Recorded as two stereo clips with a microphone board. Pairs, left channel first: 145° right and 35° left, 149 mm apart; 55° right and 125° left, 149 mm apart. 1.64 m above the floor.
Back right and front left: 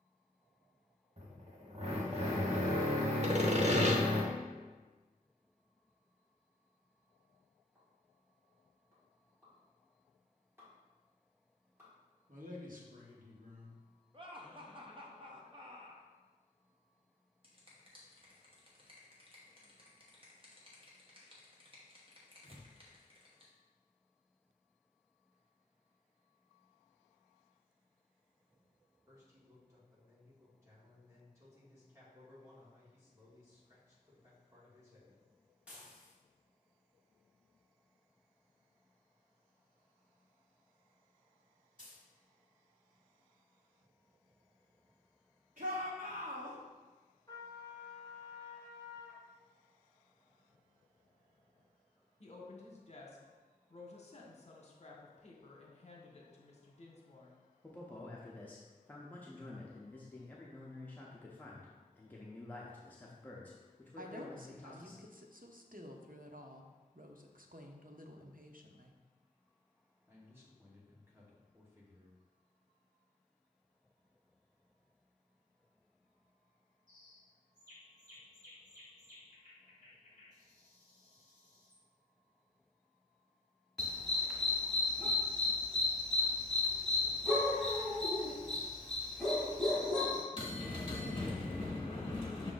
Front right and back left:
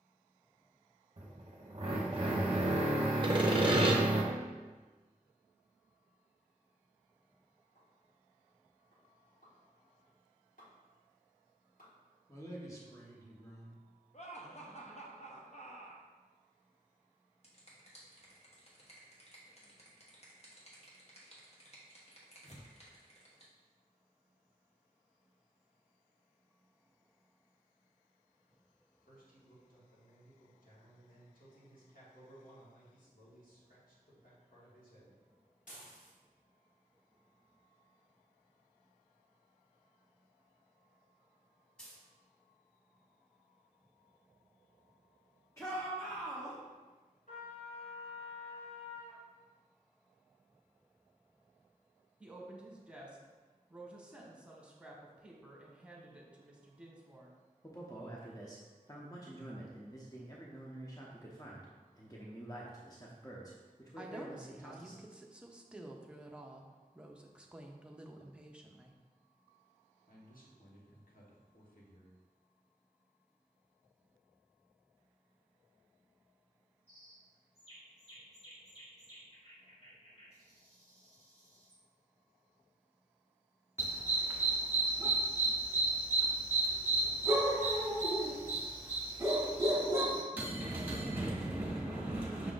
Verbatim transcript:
My leg is sprained, he groaned. First he looked up, and then he looked down, and then tilting his cap over one eye, he slowly scratched the back part of his head. He opened his desk, wrote a sentence on a scrap of paper, and handed it to Mister Dinsmore. Popopo, after this, found much enjoyment in visiting every millinery shop he could find, and giving new life to the stuffed birds, which were I never see how he could sit so still through it all, Rose exclaimed a little impatiently. I am disappointed in cut a poor figure.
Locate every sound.
1.2 s a drill: 75° left, 0.9 m
3.2 s sawing: 70° left, 0.7 m
7.8 s a pop: 40° right, 1.4 m
12.3 s a man speaking: 10° left, 1.0 m
14.1 s laughter: 20° right, 0.8 m
17.4 s a finger snap: 15° right, 1.0 m
22.4 s tearing paper: 15° right, 0.8 m
29.1 s a man speaking: 35° right, 1.7 m
35.7 s dishes clattering: 45° right, 1.5 m
41.8 s a dropped coin: 25° left, 1.8 m
45.6 s a shout: 15° left, 0.8 m
47.3 s a trumpet: 80° right, 1.5 m
52.2 s a woman speaking: 155° right, 0.8 m
57.6 s a man speaking: 85° right, 0.5 m
64.0 s a woman speaking: 40° left, 0.5 m
70.1 s a man speaking: 40° right, 1.1 m
76.9 s a bird: 25° right, 1.7 m
83.8 s a dog barking: 135° left, 1.2 m
90.4 s a bell: 170° right, 1.0 m